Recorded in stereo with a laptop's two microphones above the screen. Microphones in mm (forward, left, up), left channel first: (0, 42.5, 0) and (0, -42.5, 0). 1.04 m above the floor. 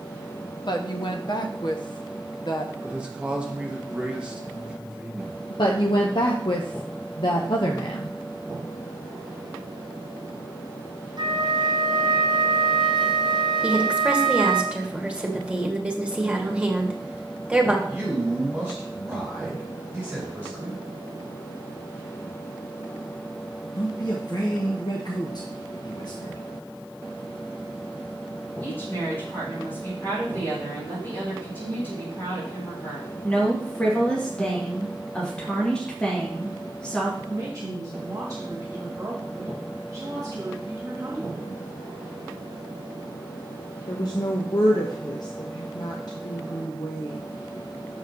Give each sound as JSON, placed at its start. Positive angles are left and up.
{"t": 0.6, "sound": "a woman speaking", "side_deg": 55, "distance_m": 1.0}
{"t": 2.8, "sound": "a man speaking", "side_deg": -15, "distance_m": 1.1}
{"t": 5.5, "sound": "a woman speaking", "side_deg": 65, "distance_m": 0.6}
{"t": 11.2, "sound": "a flute", "side_deg": -55, "distance_m": 0.8}
{"t": 13.6, "sound": "a woman speaking", "side_deg": -15, "distance_m": 1.4}
{"t": 17.9, "sound": "a man speaking", "side_deg": -20, "distance_m": 4.0}
{"t": 23.8, "sound": "a man speaking", "side_deg": 50, "distance_m": 0.9}
{"t": 28.6, "sound": "a woman speaking", "side_deg": 25, "distance_m": 4.0}
{"t": 33.2, "sound": "a woman speaking", "side_deg": 10, "distance_m": 1.6}
{"t": 37.2, "sound": "a woman speaking", "side_deg": -40, "distance_m": 1.7}
{"t": 43.9, "sound": "a woman speaking", "side_deg": 50, "distance_m": 0.6}